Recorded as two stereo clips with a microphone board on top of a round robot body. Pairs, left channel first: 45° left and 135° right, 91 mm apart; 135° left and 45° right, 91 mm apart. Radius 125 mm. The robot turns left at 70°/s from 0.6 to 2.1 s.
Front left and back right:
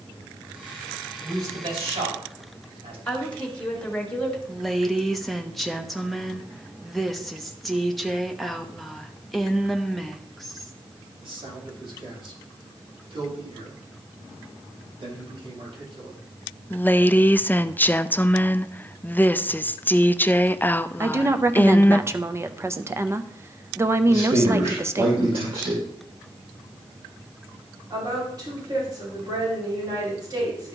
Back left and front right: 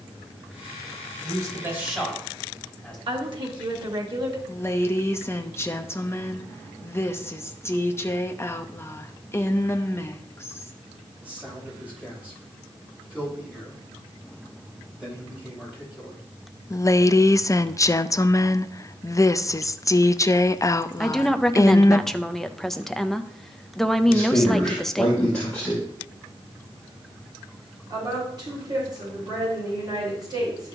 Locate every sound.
1.2 s a man speaking: 75° right, 4 m; by 3.0 s 135° right, 4 m
3.1 s a woman speaking: 30° right, 2 m
4.5 s a woman speaking: 135° left, 0.7 m
11.2 s a man speaking: 120° right, 4.5 m
16.7 s a woman speaking: 105° left, 0.5 m
21.0 s a woman speaking: 140° right, 0.7 m
24.1 s a man speaking: 145° right, 2.5 m
27.9 s a woman speaking: 90° right, 5 m